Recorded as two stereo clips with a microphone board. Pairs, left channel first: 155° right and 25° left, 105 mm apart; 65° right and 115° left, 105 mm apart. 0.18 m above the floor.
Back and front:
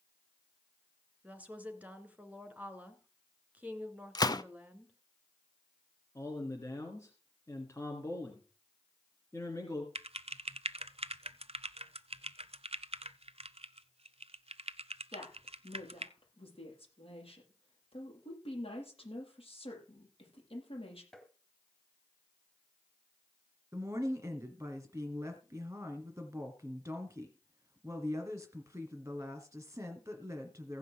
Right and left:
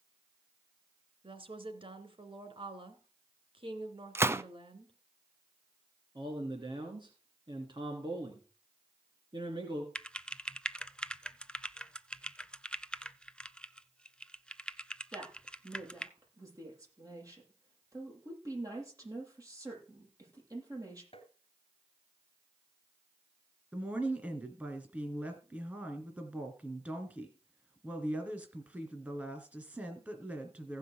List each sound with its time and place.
1.2 s a woman speaking: 95° left, 2.5 m
4.2 s a gunshot: 170° left, 0.6 m
6.2 s a man speaking: 145° left, 2.5 m
9.9 s typing on a keyboard: 15° left, 0.5 m
15.1 s a woman speaking: 170° left, 6.5 m
21.1 s tapping: 75° right, 1.6 m
23.7 s a woman speaking: 55° left, 1.8 m